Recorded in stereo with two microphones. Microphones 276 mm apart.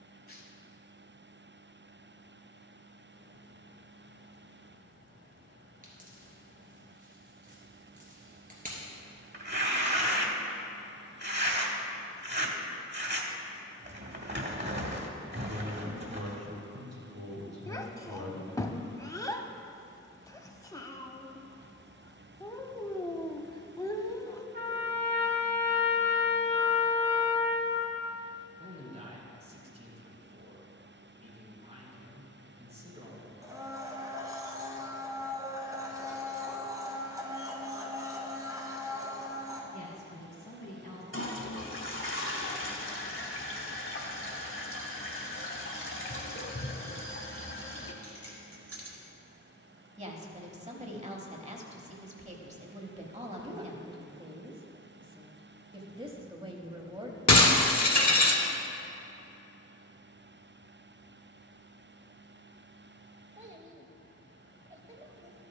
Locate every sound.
0.3 s tearing paper: 35° left (ahead or behind), 1.2 m
5.8 s a pop: 30° right (ahead or behind), 2.5 m
9.3 s tearing paper: 40° right (ahead or behind), 1.0 m
15.4 s a man speaking: 65° right (ahead or behind), 2 m
17.7 s a child speaking: 10° left (ahead or behind), 0.6 m
24.5 s a trumpet: 40° right (ahead or behind), 1.2 m
28.6 s a man speaking: 25° right (ahead or behind), 2.5 m
33.4 s a blender: 15° right (ahead or behind), 1.3 m
39.7 s a woman speaking: 60° left (ahead or behind), 2 m
41.1 s a toilet flushing: 50° left (ahead or behind), 1.1 m
48.0 s keys jangling: 60° right (ahead or behind), 1.8 m
50.0 s a woman speaking: 25° right (ahead or behind), 1.0 m
53.4 s a woman speaking: 20° right (ahead or behind), 0.9 m
57.3 s breaking glass: 75° left (ahead or behind), 1.2 m
63.4 s a child speaking: 25° right (ahead or behind), 0.6 m